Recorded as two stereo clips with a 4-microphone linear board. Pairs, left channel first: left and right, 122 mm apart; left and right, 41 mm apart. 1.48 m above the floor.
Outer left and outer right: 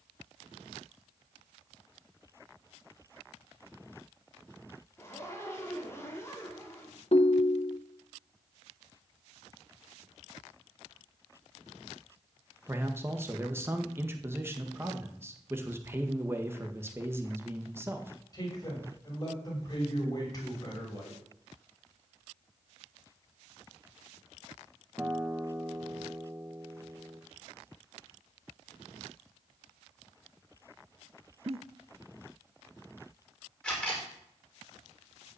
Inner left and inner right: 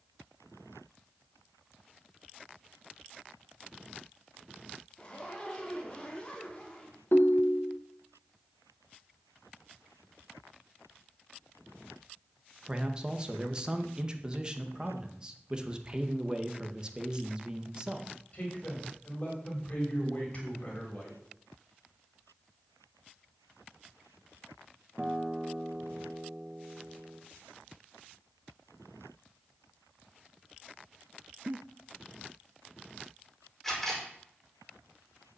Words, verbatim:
Perhaps also there was some interposition of Providence, which was paving the way for Vespasian's being himself. Take them and let them pave your way to a better life.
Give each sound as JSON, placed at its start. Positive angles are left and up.
{"t": 5.0, "sound": "a zipper", "side_deg": 20, "distance_m": 2.5}
{"t": 7.1, "sound": "a ringtone", "side_deg": 60, "distance_m": 0.8}
{"t": 12.7, "sound": "a man speaking", "side_deg": -20, "distance_m": 1.8}
{"t": 18.3, "sound": "a man speaking", "side_deg": 30, "distance_m": 6.0}
{"t": 25.0, "sound": "a guitar", "side_deg": -15, "distance_m": 0.9}
{"t": 31.5, "sound": "a giggle", "side_deg": -55, "distance_m": 0.7}
{"t": 33.6, "sound": "a camera shutter", "side_deg": 5, "distance_m": 5.0}